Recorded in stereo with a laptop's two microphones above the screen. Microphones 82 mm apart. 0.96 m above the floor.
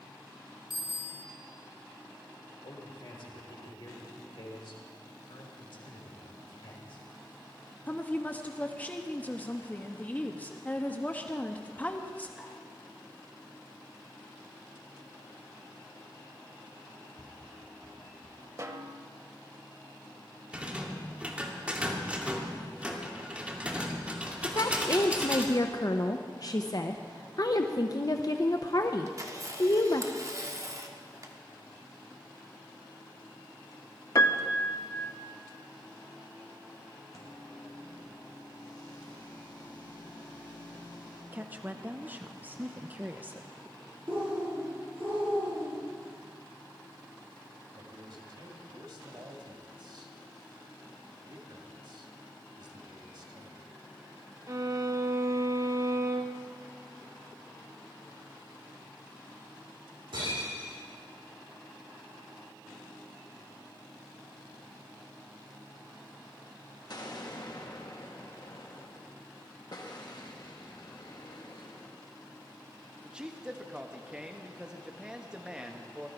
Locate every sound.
0.7 s a bicycle bell: 85° right, 6 m
2.6 s a man speaking: 75° left (ahead or behind), 3.5 m
7.9 s a woman speaking: 20° left (ahead or behind), 1.0 m
12.4 s a snare drum: 5° right (ahead or behind), 4 m
17.2 s tapping: 70° right (ahead or behind), 2.5 m
18.6 s a snare drum: 40° right (ahead or behind), 0.8 m
20.5 s a rattle: 15° right (ahead or behind), 2 m
24.4 s a woman speaking: 50° left (ahead or behind), 0.7 m
29.1 s a camera shutter: 40° right (ahead or behind), 1.4 m
34.1 s a piano: 40° left (ahead or behind), 0.6 m
37.1 s a microwave: 45° left (ahead or behind), 4.5 m
41.3 s a woman speaking: 20° right (ahead or behind), 0.7 m
44.1 s a bird: 25° right (ahead or behind), 8 m
47.8 s a man speaking: 65° right (ahead or behind), 2 m
54.5 s a violin: 40° right (ahead or behind), 0.8 m
60.1 s breaking glass: 75° right (ahead or behind), 7 m
66.9 s an explosion: 55° left (ahead or behind), 1.6 m
73.0 s a man speaking: 10° right (ahead or behind), 1.3 m